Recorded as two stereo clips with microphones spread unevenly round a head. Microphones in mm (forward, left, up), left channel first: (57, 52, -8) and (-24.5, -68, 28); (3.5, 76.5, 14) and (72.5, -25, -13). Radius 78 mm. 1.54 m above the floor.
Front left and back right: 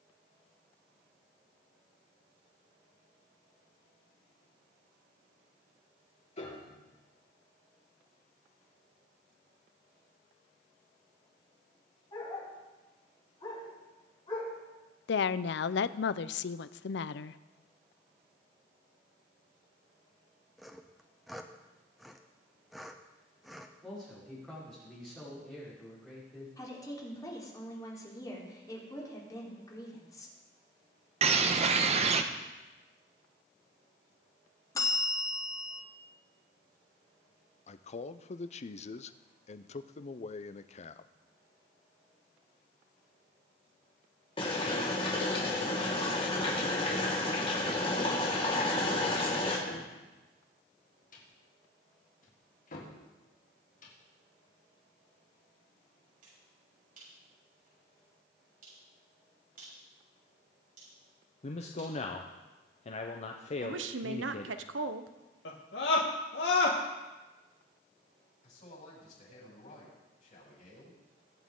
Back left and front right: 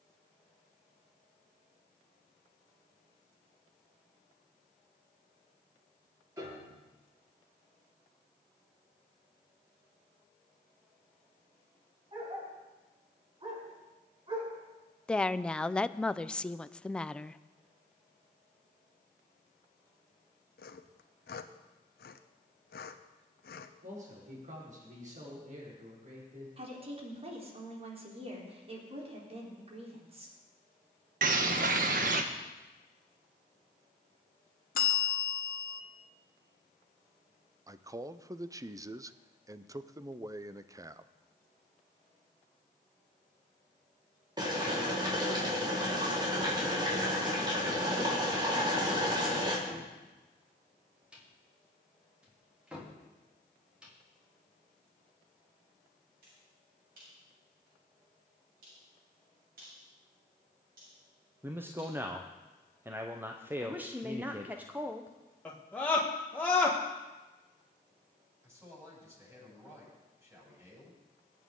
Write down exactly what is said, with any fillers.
There now, let Mother see what's the matter. Also, he promised to be sole heir to a great business. Had it taken place only once a year, it would have been a grievance. I called for the cheeses and took them away in a cab. We must go now, and I will not fail I wish to you may not catch cold. Ah, ah, ah! I saw a light just ahead on the right. Shall we hail?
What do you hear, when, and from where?
6.4 s a piano: 10° left, 8.5 m
12.1 s a dog barking: 5° right, 6 m
15.1 s a woman speaking: 45° left, 0.5 m
20.6 s sawing: 140° left, 0.7 m
23.8 s a man speaking: 35° right, 4.5 m
26.6 s a woman speaking: 15° right, 4 m
31.2 s a bird: 95° right, 0.9 m
34.8 s a bell: 125° left, 1.5 m
37.7 s a man speaking: 10° left, 0.6 m
44.4 s boiling: straight ahead, 4.5 m
49.7 s a cupboard door: 25° left, 3.5 m
56.2 s a finger snap: 95° right, 7.5 m
61.4 s a man speaking: 15° left, 0.9 m
63.6 s a woman speaking: 135° right, 0.9 m
65.5 s a scream: 50° left, 1.5 m
68.4 s a man speaking: 10° left, 8.5 m